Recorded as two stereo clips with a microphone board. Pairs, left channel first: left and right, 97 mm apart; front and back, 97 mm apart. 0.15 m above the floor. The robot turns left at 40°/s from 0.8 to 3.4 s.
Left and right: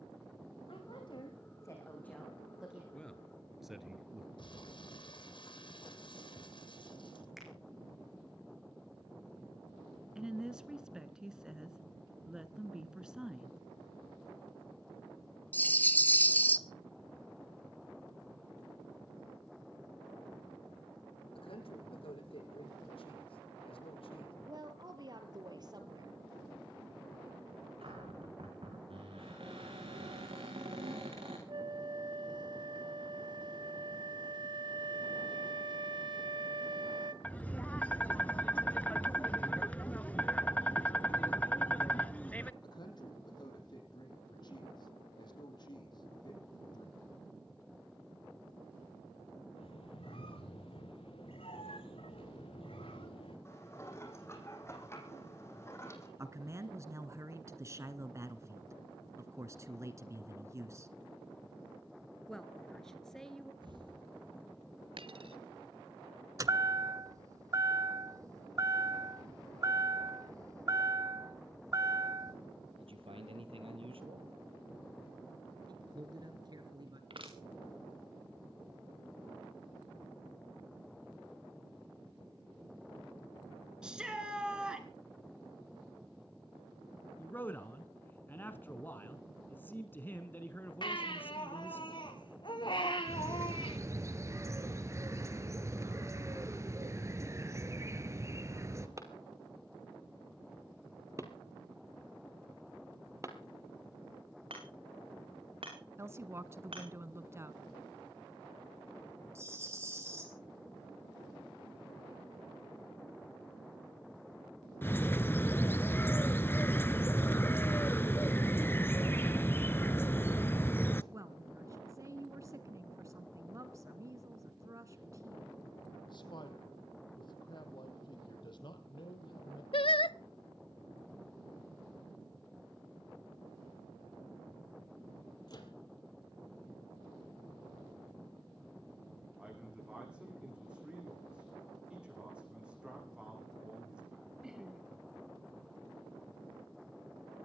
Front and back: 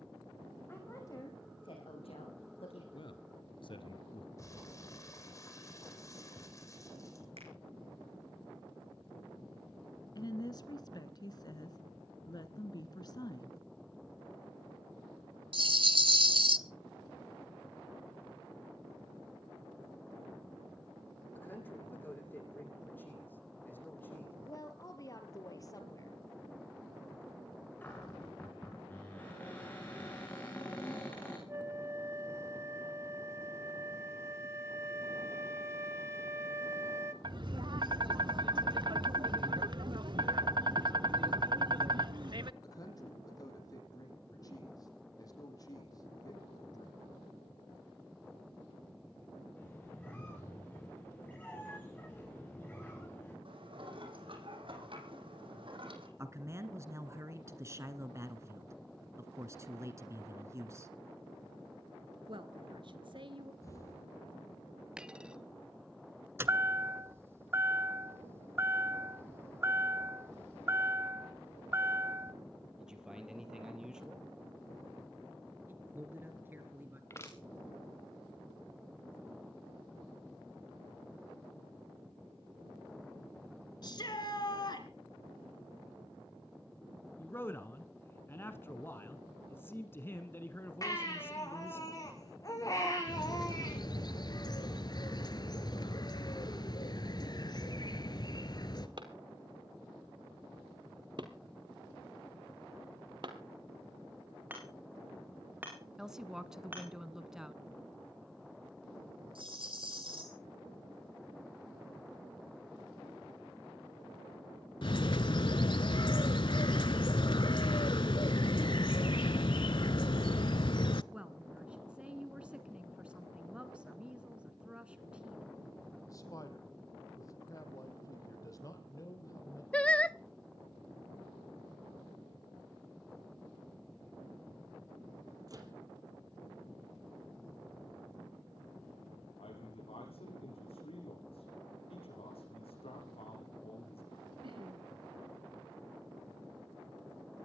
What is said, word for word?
"I wonder," said Ojo, looking at "Well," said he, looking at her. And in this respect he says, "Let them be for signs." The country would go to fit ready for the chief. There's no chief. Well, I'll be out of the way somewhere. Our command was now hurried to the Shiloh battlefield, of course too late to be of any use. Well, then I should say you were... Did you find anything unusual? He pulled it up carefully by... He rode on, and after a while, it seemed to him that he heard a voice in the sand Elsie walked to the window and looked out. Say you were sickening for something, mumps or measles, a thrush or teeth. A spider with a crab-like figure does not know how to make... I will divide them into three lots. Each of us will strap one on his back.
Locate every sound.
0.7 s a woman speaking: 65° left, 8 m; by 2.8 s 15° right, 8 m
2.9 s a man speaking: 15° left, 2.0 m; by 4.3 s 5° right, 2.0 m
4.4 s crumpling: 60° left, 3.5 m
7.4 s a finger snap: straight behind, 8.5 m
10.2 s a woman speaking: 10° right, 1.7 m
15.5 s a rattle: 160° left, 0.7 m
21.4 s a man speaking: 70° left, 8.5 m
24.4 s a woman speaking: 50° right, 3 m
27.8 s a cupboard door: 70° right, 7 m
31.5 s a flute: 120° right, 1.5 m
37.2 s tapping: 160° left, 0.6 m
42.6 s a man speaking: 50° left, 7 m
49.6 s a squeak: 75° left, 6 m
53.5 s dishes clattering: 150° left, 4.5 m
56.2 s a man speaking: 135° right, 2 m
62.3 s a woman speaking: 175° left, 2.0 m
63.6 s an explosion: 55° right, 4.5 m
65.0 s a dropped coin: 100° right, 0.8 m
66.4 s a chime: 125° right, 0.6 m
72.8 s a man speaking: 95° right, 3 m
75.7 s a man speaking: 115° right, 2.5 m
77.1 s crushing: 60° right, 3.5 m
83.8 s a shout: 10° right, 2 m
87.2 s a man speaking: 40° left, 1.5 m
90.8 s a baby crying: 55° left, 7.5 m
93.1 s a bird: 35° right, 1.9 m
99.0 s a clap: 145° right, 3 m
104.5 s hammering: 110° right, 9 m
106.0 s a woman speaking: 100° right, 1.1 m
109.3 s a rattle: 150° right, 4.5 m
114.8 s a bird: 25° left, 0.5 m
121.1 s a woman speaking: 110° right, 1.3 m
126.1 s a man speaking: 55° left, 4 m
129.7 s singing: 80° left, 0.5 m
135.5 s a microwave: 130° left, 4 m
139.4 s a man speaking: 10° right, 9.5 m
144.4 s laughter: 170° right, 2.5 m